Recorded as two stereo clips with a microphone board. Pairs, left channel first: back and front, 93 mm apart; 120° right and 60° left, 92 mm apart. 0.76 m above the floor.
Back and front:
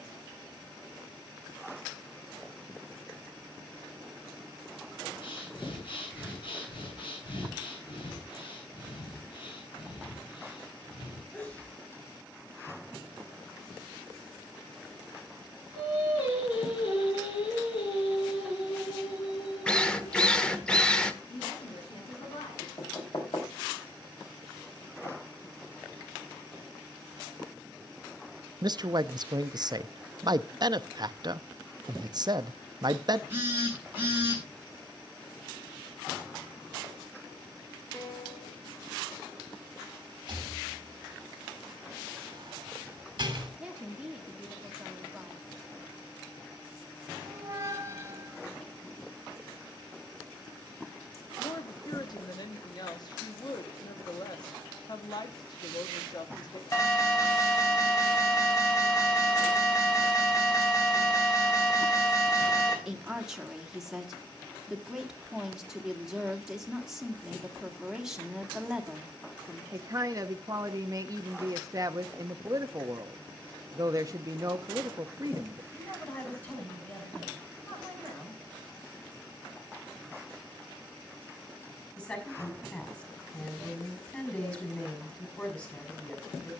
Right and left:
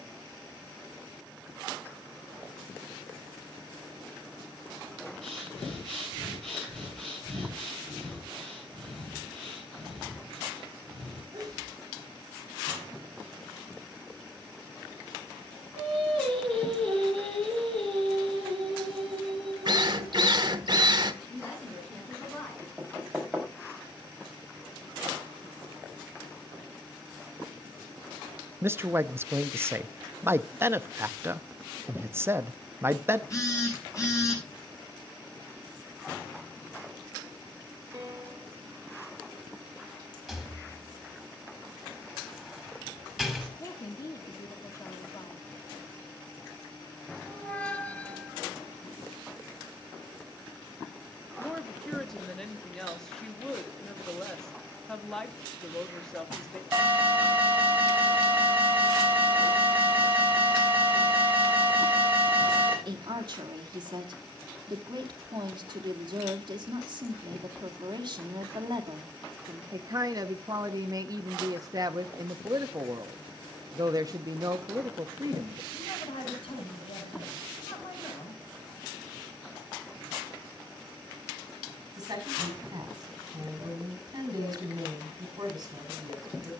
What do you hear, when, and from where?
5.2 s breathing: 155° left, 8.5 m
11.3 s a sneeze: 105° left, 5 m
15.8 s singing: 160° left, 9 m
19.7 s a drill: 100° left, 1.0 m
21.3 s a woman speaking: 165° left, 8.5 m
22.6 s knocking: 150° left, 4 m
28.6 s a man speaking: 5° left, 0.5 m
33.3 s a phone buzzing: 65° right, 3.5 m
37.9 s a piano: 110° left, 3 m
40.3 s a rattle: 35° right, 2.5 m
43.6 s a woman speaking: 80° right, 1.6 m
47.3 s a squeak: 50° right, 1.2 m
51.4 s a woman speaking: 155° left, 1.3 m
56.7 s an alarm: 130° left, 4 m
62.9 s a woman speaking: 85° left, 1.7 m
69.7 s a man speaking: 35° left, 0.6 m
75.7 s a woman speaking: 105° right, 7.5 m
82.0 s a woman speaking: 105° left, 5.5 m